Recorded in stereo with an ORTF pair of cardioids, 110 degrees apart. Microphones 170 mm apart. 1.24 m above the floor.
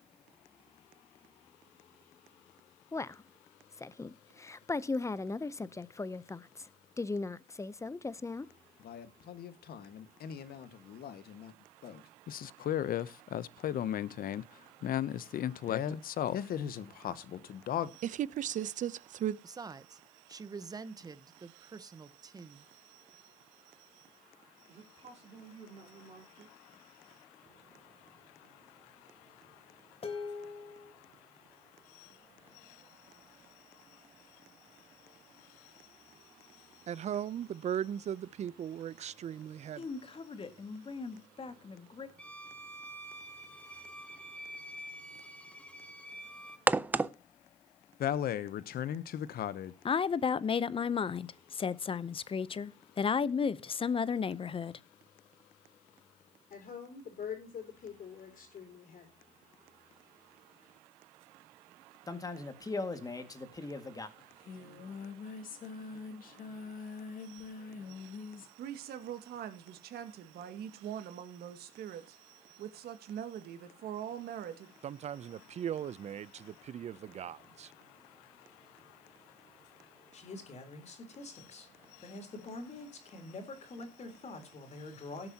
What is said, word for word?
"Well," said he, "but you had another subject for your thoughts. Did you not say so just now?" "I had plenty of time and any amount of light in that boat." This is clear if, as Plato maintained, man is the intellect and itself. If it is impossible to dog... If he persisted through... Besides, she resented the personal tinge. Is it possible you have not remarked it? At home, the burdens of the people were extremely heavy. He uncovered it and ran back in a great... Valet returning to the cottage. "I've about made up my mind," said Simon Screecher, "that I'd move to some other neighborhood." At home, the burdens of the people were extremely heavy. Sometimes an appeal is made to the pity of the God. "You are my sunshine, my only..." Three several times was chanted by each one among those spirits, with such melody that for all merited. Sometimes an appeal is made to the pity of the gods. She is gathering statistics. That as the barmaids can never collect their thoughts while they are drawing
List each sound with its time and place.
2.9 s a woman speaking: 15° left, 0.7 m
8.8 s a man speaking: 65° left, 1.6 m
12.3 s a man speaking: 55° left, 0.7 m
15.7 s a man speaking: 60° left, 1.0 m
18.0 s a woman speaking: 45° right, 0.7 m
19.4 s a woman speaking: 20° right, 1.0 m
24.7 s a woman speaking: 40° right, 3.5 m
30.0 s dishes clattering: 35° left, 3.5 m
36.9 s a woman speaking: 40° right, 0.5 m
39.8 s a woman speaking: 30° left, 1.9 m
42.2 s a violin: 5° left, 1.7 m
46.7 s a crack: 10° right, 0.5 m
48.0 s a man speaking: 60° left, 0.8 m
49.9 s a woman speaking: 30° left, 0.7 m
56.5 s a woman speaking: 55° left, 4 m
62.1 s a man speaking: 20° left, 2.0 m
64.2 s singing: 55° left, 2.5 m
68.6 s a woman speaking: 65° right, 2 m
74.8 s a man speaking: 40° right, 0.5 m
80.1 s a man speaking: 40° left, 3.5 m